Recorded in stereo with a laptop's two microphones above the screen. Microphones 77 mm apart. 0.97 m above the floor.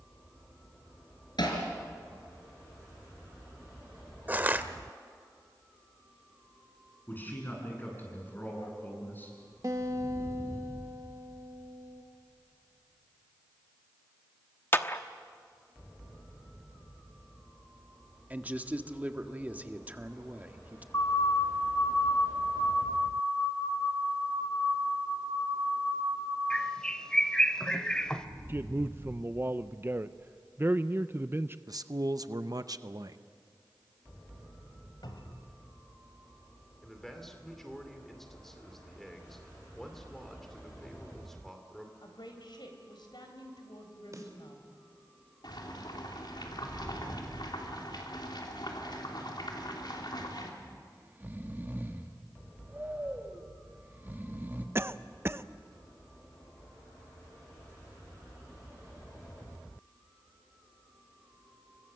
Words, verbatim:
Would she not make up to him for all her coldness? And just as deliberately as he had turned away, he t- She had moved from the wall of the garret, very near to the bench. The schools were much alike. In the vast majority of instances, the eggs, once lodged in a favorable spot, were a great ship was standing towards the river's mouth.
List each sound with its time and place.
1.4 s hammering: 75° left (ahead or behind), 4.5 m
4.3 s crushing: 25° right (ahead or behind), 1.2 m
7.1 s a man speaking: 25° left (ahead or behind), 8.5 m
9.6 s a guitar: 45° right (ahead or behind), 1.3 m
14.7 s a clap: 30° left (ahead or behind), 1.0 m
18.3 s a man speaking: 20° right (ahead or behind), 1.5 m
20.9 s a siren: 55° left (ahead or behind), 6 m; by 26.3 s 40° left (ahead or behind), 14.5 m
26.5 s a bird: 10° left (ahead or behind), 1.2 m
28.5 s a man speaking: 30° right (ahead or behind), 0.5 m
31.7 s a man speaking: 55° right (ahead or behind), 0.7 m
35.0 s a cupboard door: 80° left, 2.5 m
36.8 s a man speaking: 5° left (ahead or behind), 2.5 m
42.0 s a woman speaking: 80° left, 4 m
44.1 s a snare drum: 45° right (ahead or behind), 3.5 m
45.4 s boiling: 75° left (ahead or behind), 3 m
50.6 s snoring: 25° right (ahead or behind), 2 m
54.8 s a cough: 30° right (ahead or behind), 0.6 m